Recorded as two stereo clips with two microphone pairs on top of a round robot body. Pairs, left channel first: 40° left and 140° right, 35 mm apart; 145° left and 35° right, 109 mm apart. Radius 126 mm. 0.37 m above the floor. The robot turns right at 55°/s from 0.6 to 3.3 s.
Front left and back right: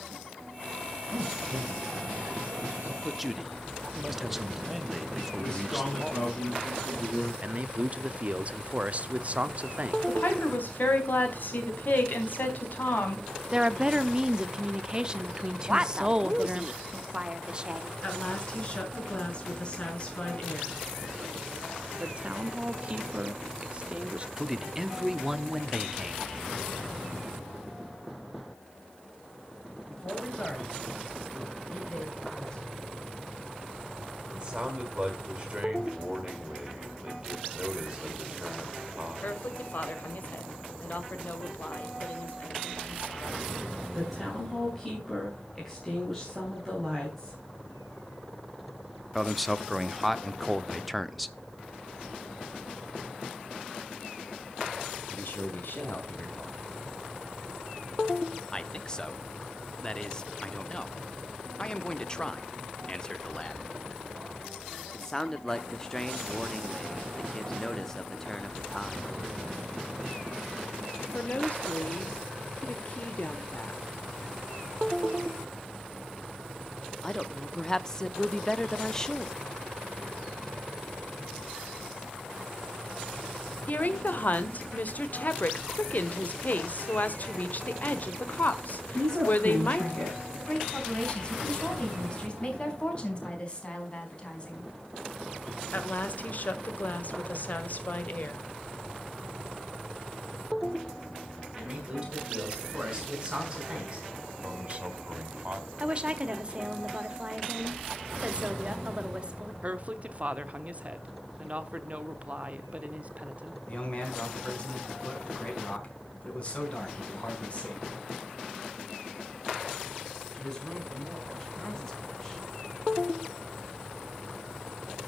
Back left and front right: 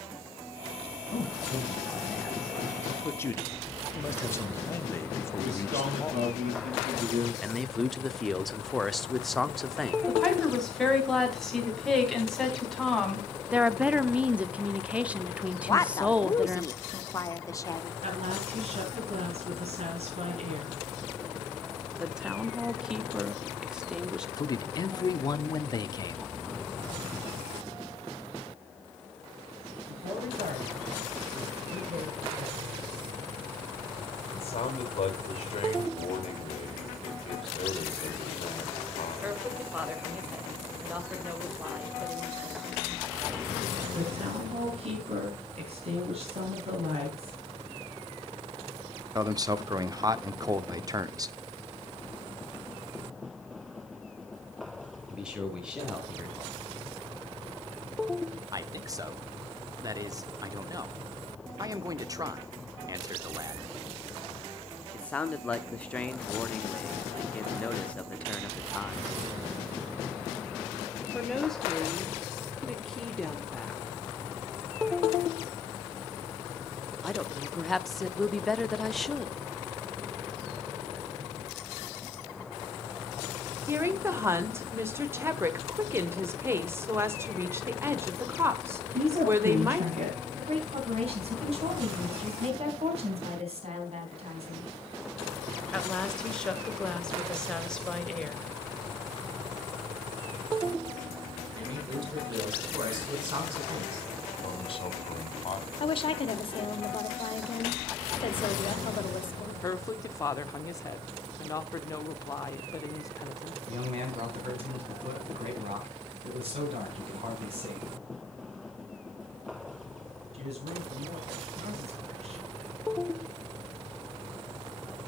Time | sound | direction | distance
1.1 | a man speaking | 170° left | 3 m
3.0 | a man speaking | 110° left | 1.0 m
5.4 | a man speaking | 25° right | 6.5 m
7.4 | a man speaking | 125° right | 0.9 m
10.1 | a woman speaking | 55° left | 4 m
13.5 | a woman speaking | 90° right | 0.9 m
15.7 | a woman speaking | 165° left | 1.1 m
18.0 | a woman speaking | 20° right | 5 m
22.0 | a woman speaking | 110° right | 0.9 m
24.4 | a man speaking | 135° left | 0.9 m
29.9 | a man speaking | 30° right | 7.5 m
34.3 | a man speaking | 145° left | 2.5 m
39.2 | a woman speaking | 40° left | 2.5 m
43.9 | a woman speaking | 45° right | 4.5 m
49.1 | a man speaking | 40° right | 1.0 m
55.1 | a man speaking | 45° left | 4 m
58.5 | a man speaking | 5° right | 1.1 m
64.9 | a man speaking | 75° left | 1.0 m
71.1 | a woman speaking | 55° left | 1.4 m
77.0 | a woman speaking | 50° left | 0.9 m
83.7 | a woman speaking | 25° left | 1.5 m
88.9 | a woman speaking | 40° right | 7.5 m
90.4 | a woman speaking | 20° right | 4.5 m
95.7 | a woman speaking | 60° left | 1.9 m
101.6 | a man speaking | 75° right | 6.5 m
104.4 | a man speaking | 165° left | 2 m
105.8 | a woman speaking | 160° left | 1.9 m
109.6 | a woman speaking | 175° right | 1.2 m
113.7 | a man speaking | 10° right | 5 m
120.3 | a man speaking | 35° right | 4 m